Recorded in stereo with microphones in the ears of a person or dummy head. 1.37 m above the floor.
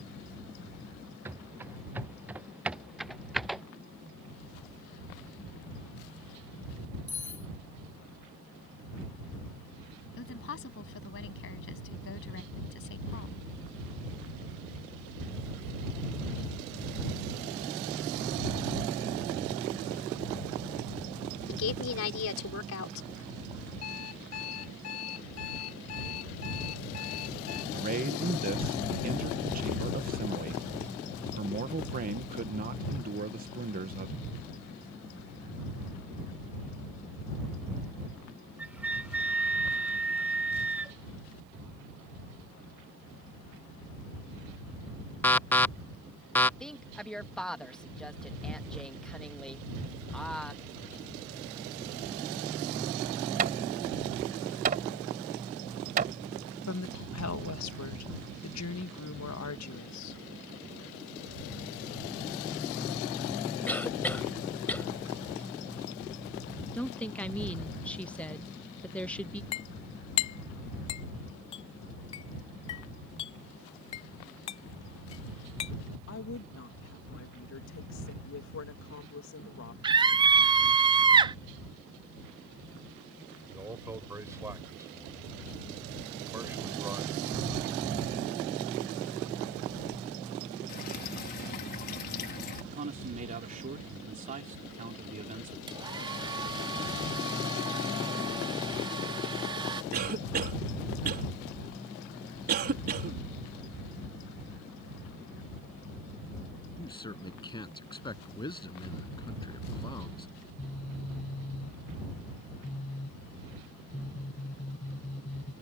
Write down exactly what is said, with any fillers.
It was impossible for the wedding carriages to go directly to Saint Paul. It gave me an idea to work out. Raised in this, entered the chamber of Semele. Her mortal frame could not endure the splendors of it. Think of your father, suggested Aunt Jane cunningly. Ah. From the Capel westward, the journey grew more arduous. Don't think I mean, she said, that there should be... I would not have my reader take Cynthia for an accomplice in the robbery. It all felt very slack. Partially right. Coniston made out a short and concise account of the events of the You certainly can't expect wisdom in the country of clowns.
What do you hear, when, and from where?
1.2 s running footsteps: 10° right (ahead or behind); by 3.6 s centre (ahead or behind)
7.1 s cutlery clinking: 10° left (ahead or behind)
10.2 s a woman speaking: 70° left (ahead or behind)
21.5 s a woman speaking: 85° left
23.8 s an alarm clock: 85° left
27.7 s a man speaking: 45° right (ahead or behind)
38.6 s a flute: 5° right (ahead or behind)
45.2 s an alarm: 10° left (ahead or behind)
46.6 s a woman speaking: centre (ahead or behind)
53.4 s hammering: 45° right (ahead or behind)
56.7 s a woman speaking: 85° left
63.7 s a cough: 5° left (ahead or behind)
66.7 s a woman speaking: 5° left (ahead or behind)
69.5 s a clink: 35° left (ahead or behind)
76.1 s a woman speaking: 65° left (ahead or behind)
79.8 s a scream: 30° right (ahead or behind)
83.5 s a man speaking: 15° right (ahead or behind)
90.7 s dripping: 50° left (ahead or behind)
92.7 s a man speaking: 40° right (ahead or behind)
95.7 s a hair dryer: 25° right (ahead or behind)
99.9 s a cough: 50° right (ahead or behind)
106.8 s a man speaking: 25° left (ahead or behind)
110.4 s a phone buzzing: 45° left (ahead or behind)